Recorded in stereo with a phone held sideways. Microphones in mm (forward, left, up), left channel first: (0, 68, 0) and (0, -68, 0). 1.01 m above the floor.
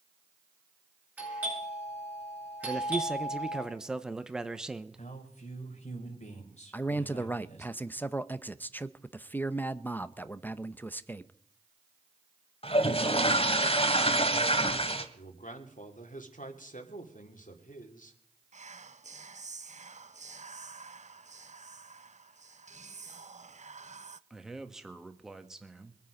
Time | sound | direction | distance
1.2 | a doorbell | 10° right (ahead or behind) | 9 m
2.6 | a man speaking | 5° right (ahead or behind) | 0.9 m
5.0 | a man speaking | 55° left (ahead or behind) | 4 m
6.7 | a man speaking | 15° left (ahead or behind) | 0.7 m
12.6 | a toilet flushing | 45° left (ahead or behind) | 1.5 m
15.2 | a man speaking | 75° left (ahead or behind) | 2.5 m
18.5 | whispering | 60° right (ahead or behind) | 0.5 m
24.3 | a man speaking | 5° right (ahead or behind) | 1.5 m